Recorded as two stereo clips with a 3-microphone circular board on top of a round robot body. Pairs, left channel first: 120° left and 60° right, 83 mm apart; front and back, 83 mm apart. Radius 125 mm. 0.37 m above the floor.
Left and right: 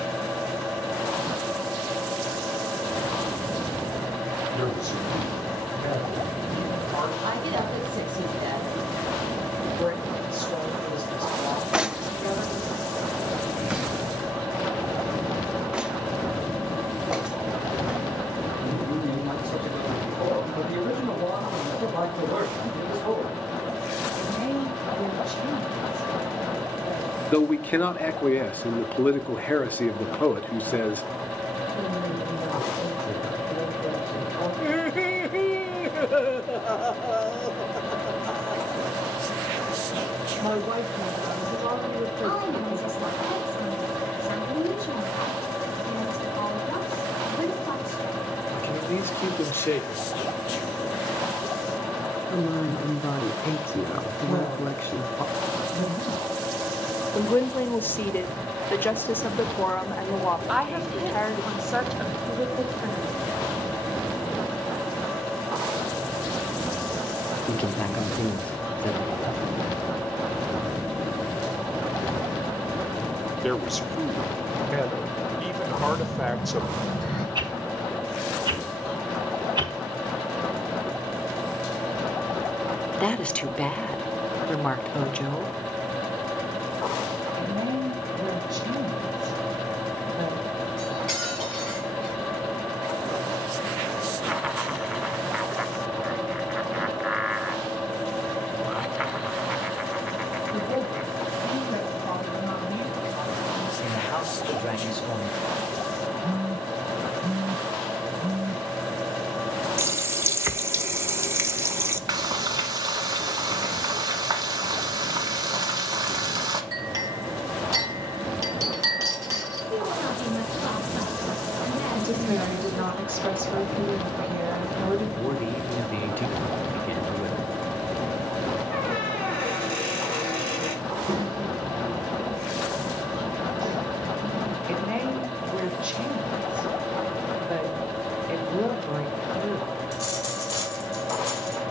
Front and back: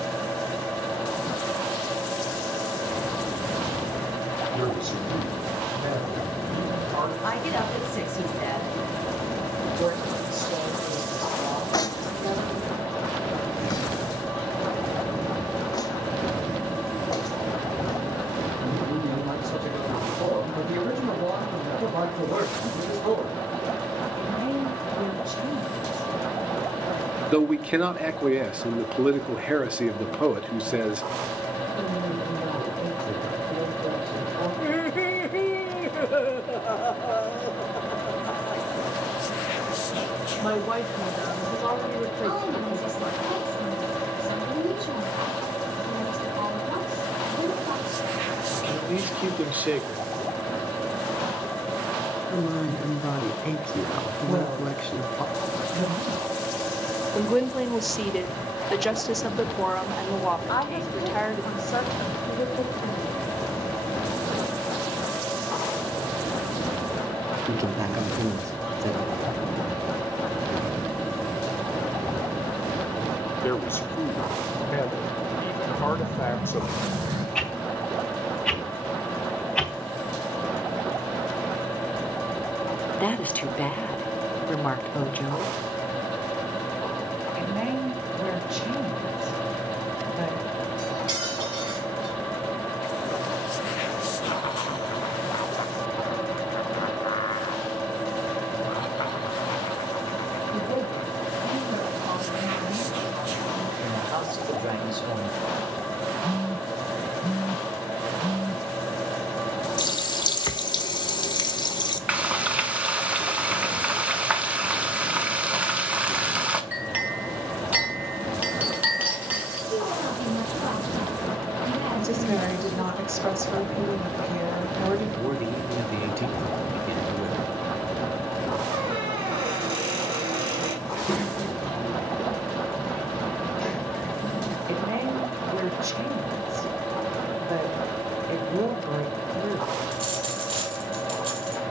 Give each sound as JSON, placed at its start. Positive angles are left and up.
{"t": 4.5, "sound": "a man speaking", "azimuth_deg": 175, "distance_m": 5.5}
{"t": 7.2, "sound": "a woman speaking", "azimuth_deg": -65, "distance_m": 2.5}
{"t": 9.6, "sound": "a woman speaking", "azimuth_deg": -165, "distance_m": 6.5}
{"t": 11.7, "sound": "cutlery clinking", "azimuth_deg": 15, "distance_m": 0.5}
{"t": 18.6, "sound": "a man speaking", "azimuth_deg": -155, "distance_m": 4.0}
{"t": 24.2, "sound": "a woman speaking", "azimuth_deg": -160, "distance_m": 6.0}
{"t": 27.3, "sound": "a man speaking", "azimuth_deg": 135, "distance_m": 0.8}
{"t": 31.8, "sound": "a woman speaking", "azimuth_deg": 175, "distance_m": 2.5}
{"t": 34.6, "sound": "laughter", "azimuth_deg": 50, "distance_m": 0.9}
{"t": 40.4, "sound": "a woman speaking", "azimuth_deg": -90, "distance_m": 1.7}
{"t": 42.2, "sound": "a woman speaking", "azimuth_deg": 180, "distance_m": 6.0}
{"t": 48.5, "sound": "a man speaking", "azimuth_deg": 135, "distance_m": 1.1}
{"t": 52.3, "sound": "a woman speaking", "azimuth_deg": 70, "distance_m": 1.3}
{"t": 54.2, "sound": "a woman speaking", "azimuth_deg": 170, "distance_m": 5.0}
{"t": 57.1, "sound": "a woman speaking", "azimuth_deg": 90, "distance_m": 1.0}
{"t": 60.5, "sound": "a woman speaking", "azimuth_deg": 20, "distance_m": 1.4}
{"t": 67.5, "sound": "a man speaking", "azimuth_deg": 180, "distance_m": 1.6}
{"t": 73.4, "sound": "a man speaking", "azimuth_deg": 30, "distance_m": 1.1}
{"t": 75.7, "sound": "a phone buzzing", "azimuth_deg": -160, "distance_m": 5.5}
{"t": 77.3, "sound": "a whoosh", "azimuth_deg": -85, "distance_m": 4.0}
{"t": 83.0, "sound": "a woman speaking", "azimuth_deg": 55, "distance_m": 0.9}
{"t": 87.4, "sound": "a woman speaking", "azimuth_deg": -100, "distance_m": 3.5}
{"t": 90.8, "sound": "cutlery clinking", "azimuth_deg": -160, "distance_m": 6.5}
{"t": 94.2, "sound": "laughter", "azimuth_deg": 15, "distance_m": 1.7}
{"t": 100.5, "sound": "a woman speaking", "azimuth_deg": 165, "distance_m": 7.0}
{"t": 103.8, "sound": "a man speaking", "azimuth_deg": -165, "distance_m": 2.5}
{"t": 106.2, "sound": "a phone buzzing", "azimuth_deg": -100, "distance_m": 1.1}
{"t": 109.8, "sound": "a running tap", "azimuth_deg": -5, "distance_m": 1.0}
{"t": 112.1, "sound": "frying", "azimuth_deg": -105, "distance_m": 1.1}
{"t": 116.7, "sound": "a clink", "azimuth_deg": -110, "distance_m": 2.5}
{"t": 119.7, "sound": "a woman speaking", "azimuth_deg": -165, "distance_m": 8.0}
{"t": 121.9, "sound": "a woman speaking", "azimuth_deg": -125, "distance_m": 3.0}
{"t": 125.2, "sound": "a man speaking", "azimuth_deg": 165, "distance_m": 1.5}
{"t": 128.7, "sound": "a squeak", "azimuth_deg": -165, "distance_m": 5.5}
{"t": 130.8, "sound": "a child speaking", "azimuth_deg": -80, "distance_m": 1.8}
{"t": 134.7, "sound": "a woman speaking", "azimuth_deg": -135, "distance_m": 2.0}
{"t": 139.9, "sound": "a dropped coin", "azimuth_deg": 170, "distance_m": 3.0}